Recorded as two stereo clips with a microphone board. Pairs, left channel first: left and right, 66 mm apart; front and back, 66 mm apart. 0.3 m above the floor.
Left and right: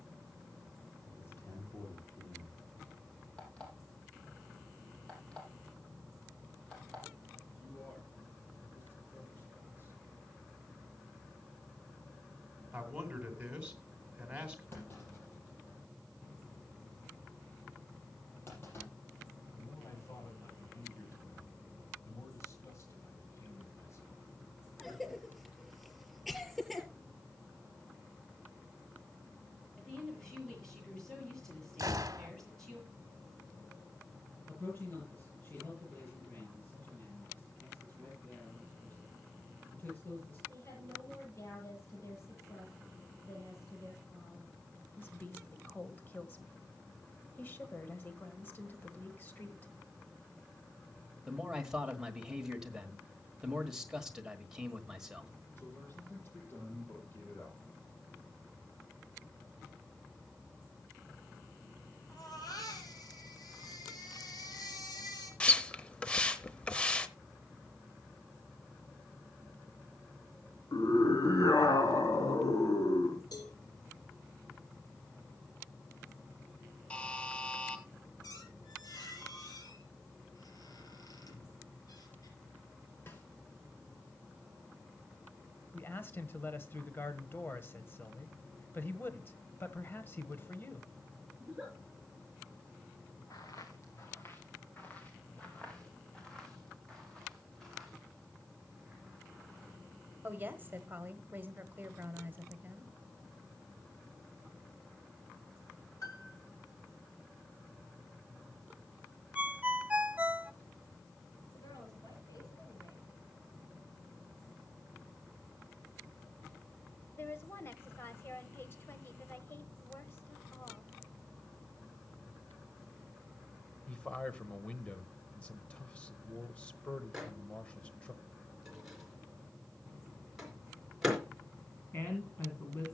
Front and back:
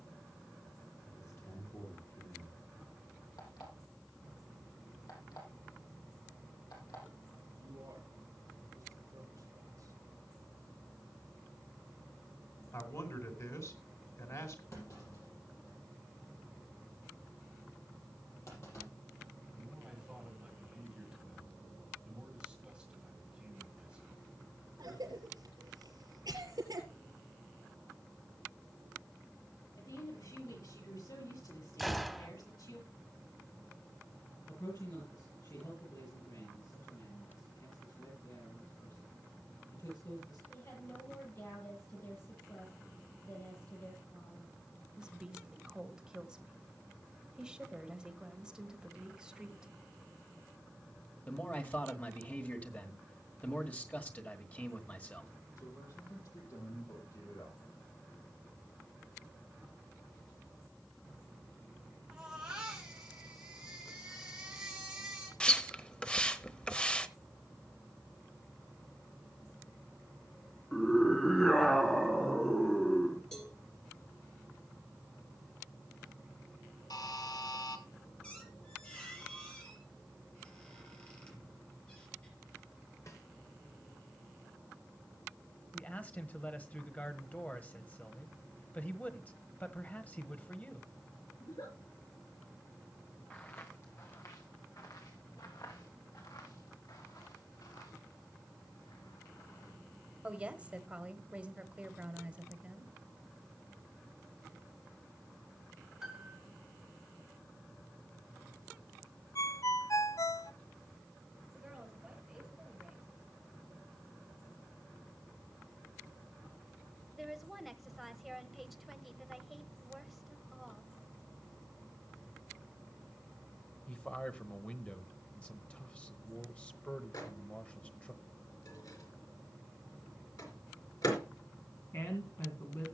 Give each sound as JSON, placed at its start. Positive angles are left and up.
{"t": 1.0, "sound": "a man speaking", "azimuth_deg": 40, "distance_m": 7.5}
{"t": 3.4, "sound": "an alarm clock", "azimuth_deg": 20, "distance_m": 4.0}
{"t": 7.6, "sound": "a man speaking", "azimuth_deg": 145, "distance_m": 5.0}
{"t": 12.7, "sound": "a man speaking", "azimuth_deg": -20, "distance_m": 2.5}
{"t": 14.7, "sound": "a clunk", "azimuth_deg": 40, "distance_m": 6.0}
{"t": 19.5, "sound": "a man speaking", "azimuth_deg": 110, "distance_m": 2.5}
{"t": 24.8, "sound": "a cough", "azimuth_deg": 180, "distance_m": 5.0}
{"t": 29.8, "sound": "a woman speaking", "azimuth_deg": 10, "distance_m": 7.0}
{"t": 31.8, "sound": "a gunshot", "azimuth_deg": -85, "distance_m": 0.8}
{"t": 34.5, "sound": "a man speaking", "azimuth_deg": 25, "distance_m": 8.5}
{"t": 40.5, "sound": "a woman speaking", "azimuth_deg": 40, "distance_m": 7.0}
{"t": 45.0, "sound": "a woman speaking", "azimuth_deg": 115, "distance_m": 1.5}
{"t": 51.3, "sound": "a man speaking", "azimuth_deg": -20, "distance_m": 1.4}
{"t": 55.6, "sound": "a man speaking", "azimuth_deg": 35, "distance_m": 8.5}
{"t": 62.1, "sound": "a baby crying", "azimuth_deg": 100, "distance_m": 5.0}
{"t": 65.4, "sound": "a splash", "azimuth_deg": 45, "distance_m": 0.8}
{"t": 70.7, "sound": "a scream", "azimuth_deg": 80, "distance_m": 3.0}
{"t": 73.3, "sound": "a cowbell", "azimuth_deg": 85, "distance_m": 5.0}
{"t": 76.9, "sound": "a buzzer", "azimuth_deg": 20, "distance_m": 1.2}
{"t": 78.2, "sound": "a squeak", "azimuth_deg": 75, "distance_m": 4.5}
{"t": 83.1, "sound": "a snare drum", "azimuth_deg": 35, "distance_m": 2.5}
{"t": 85.7, "sound": "a man speaking", "azimuth_deg": 55, "distance_m": 1.1}
{"t": 91.4, "sound": "a giggle", "azimuth_deg": -15, "distance_m": 10.0}
{"t": 93.3, "sound": "footsteps", "azimuth_deg": 70, "distance_m": 2.0}
{"t": 100.2, "sound": "a woman speaking", "azimuth_deg": -120, "distance_m": 1.1}
{"t": 106.0, "sound": "a piano", "azimuth_deg": 100, "distance_m": 3.0}
{"t": 109.3, "sound": "a ringtone", "azimuth_deg": -25, "distance_m": 0.5}
{"t": 111.5, "sound": "a woman speaking", "azimuth_deg": 100, "distance_m": 7.0}
{"t": 117.1, "sound": "a woman speaking", "azimuth_deg": 90, "distance_m": 1.1}
{"t": 123.9, "sound": "a man speaking", "azimuth_deg": 45, "distance_m": 0.9}
{"t": 127.1, "sound": "a microwave", "azimuth_deg": -5, "distance_m": 4.0}
{"t": 131.9, "sound": "a woman speaking", "azimuth_deg": 40, "distance_m": 2.5}